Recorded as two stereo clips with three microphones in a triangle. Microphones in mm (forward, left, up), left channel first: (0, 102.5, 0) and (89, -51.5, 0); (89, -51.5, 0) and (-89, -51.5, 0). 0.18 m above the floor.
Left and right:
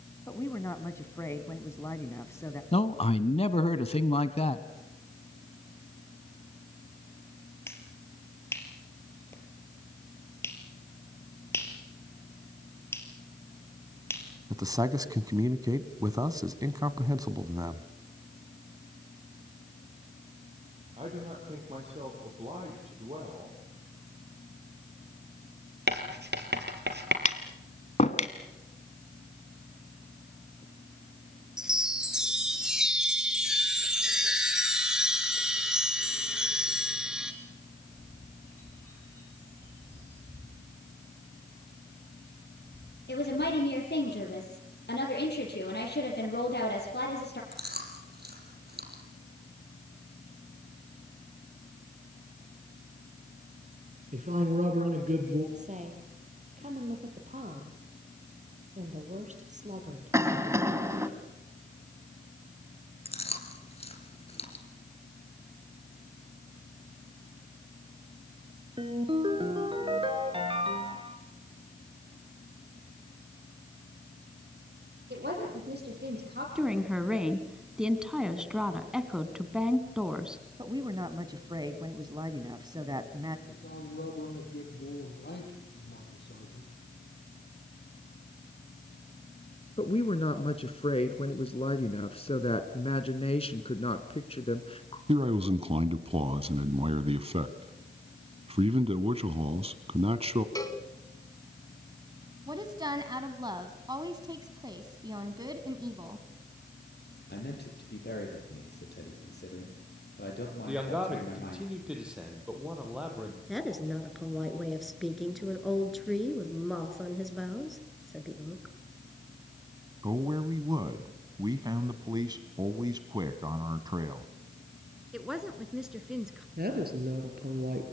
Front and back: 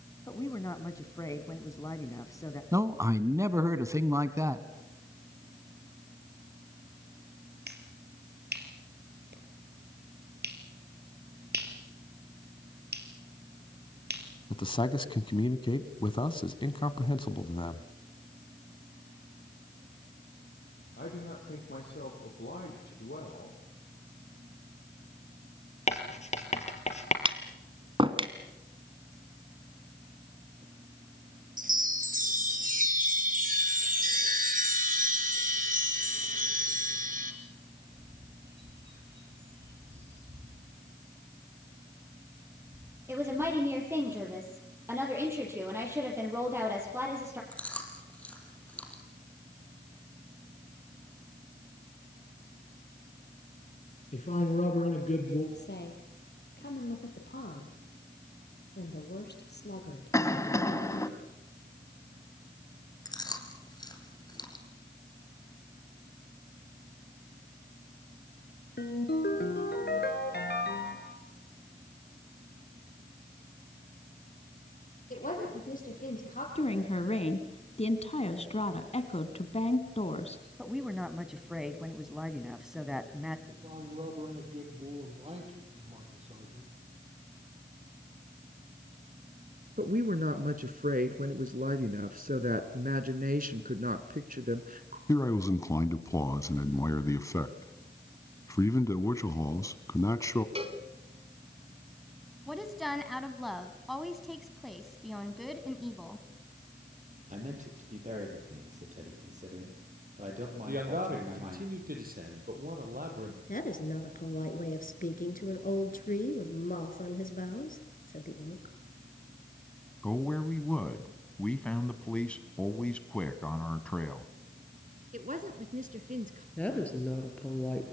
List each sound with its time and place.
0.3 s a woman speaking: 55° left, 1.7 m
2.7 s a man speaking: 120° left, 1.1 m
7.7 s a finger snap: 165° right, 3 m
14.5 s a man speaking: 15° right, 1.1 m
21.0 s a man speaking: 5° right, 5.5 m
25.9 s writing: 50° right, 2.5 m
27.2 s tapping: 135° left, 1.4 m
31.6 s a chime: 145° right, 3 m
37.9 s a bird: 165° right, 7.5 m
43.1 s a woman speaking: 105° left, 4.5 m
47.5 s chewing: 85° right, 3.5 m
54.1 s a man speaking: 30° right, 2.5 m
55.5 s a woman speaking: 15° right, 5 m
60.1 s a cough: 25° right, 1.6 m
63.0 s chewing: 65° left, 2 m
68.8 s a ringtone: 5° right, 2 m
75.1 s a woman speaking: 40° right, 8 m
76.5 s a woman speaking: 25° left, 2 m
80.6 s a woman speaking: 95° right, 1.4 m
83.5 s a man speaking: 125° left, 6.5 m
89.8 s a woman speaking: 165° left, 1.7 m
95.1 s a man speaking: 60° right, 1.2 m
100.5 s a cowbell: 170° left, 1.5 m
102.5 s a woman speaking: 90° right, 1.4 m
107.3 s a man speaking: 135° left, 6 m
110.7 s a man speaking: 145° right, 5 m
113.5 s a woman speaking: 30° left, 3 m
120.0 s a man speaking: 75° right, 1.1 m
125.1 s a woman speaking: 145° right, 1.9 m
126.6 s a woman speaking: 80° right, 3.5 m